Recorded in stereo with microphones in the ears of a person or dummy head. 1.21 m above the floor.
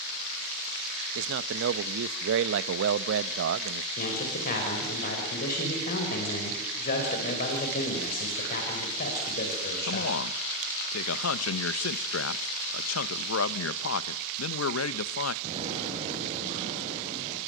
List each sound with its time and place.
1.1 s a man speaking: 75° right (ahead or behind), 0.9 m
4.0 s a man speaking: 45° left (ahead or behind), 5.5 m
9.9 s a man speaking: 75° left (ahead or behind), 1.1 m
15.4 s an explosion: 40° right (ahead or behind), 6 m